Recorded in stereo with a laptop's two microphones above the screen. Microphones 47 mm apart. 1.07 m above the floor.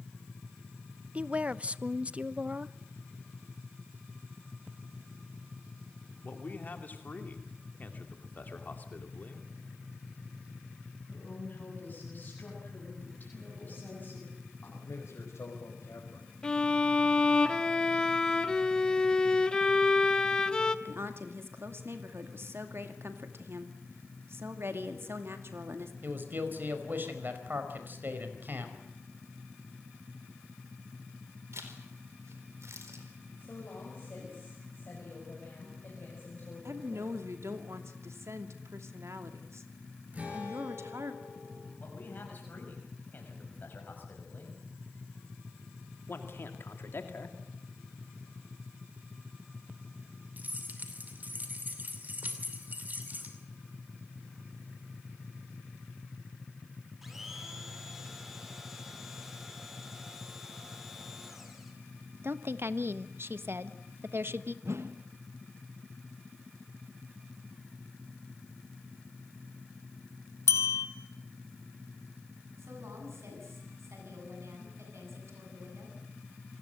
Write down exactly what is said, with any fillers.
Beware of swoons, dear Laura. What we have is free, answered the professor hospitably. Her own helplessness struck her with a terrible sense of... Minister's telephone camera. An aunt in his close neighborhood was so great a comfort to him, so ready and so natural in his... He was guilty of wishing that Park had stayed in camp. So long since, said the older man, advancing toward... Heaven knows we don't want to descend to personalities. And you're retired. What we have is free, answered the professor hospitably. One can't contradict her. Don't think I mean, she said, that there should be... So long since, said the older man, advancing toward the window.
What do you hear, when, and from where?
1.1 s a woman speaking: 25° right (ahead or behind), 0.8 m
6.2 s a man speaking: 40° left (ahead or behind), 2.5 m
11.1 s a woman speaking: 40° left (ahead or behind), 8.5 m
14.8 s a man speaking: 80° left, 4.5 m
16.4 s a violin: 15° left (ahead or behind), 0.9 m
20.9 s a woman speaking: 60° right (ahead or behind), 2.5 m
26.0 s a man speaking: 45° right (ahead or behind), 4.5 m
31.5 s a zipper: 80° right, 4 m
33.4 s a woman speaking: 45° left (ahead or behind), 6 m
36.6 s a woman speaking: 80° right, 2.5 m
40.1 s a guitar: 35° right (ahead or behind), 4.5 m
41.8 s a man speaking: 40° left (ahead or behind), 6 m
46.1 s a man speaking: 55° left (ahead or behind), 2.5 m
50.4 s keys jangling: 40° right (ahead or behind), 2.5 m
57.0 s a blender: 5° right (ahead or behind), 3 m
62.2 s a woman speaking: 55° right (ahead or behind), 1.2 m
64.6 s a whoosh: 70° right (ahead or behind), 1.2 m
70.5 s a bell: 75° left (ahead or behind), 2.5 m
72.6 s a woman speaking: 75° right (ahead or behind), 8 m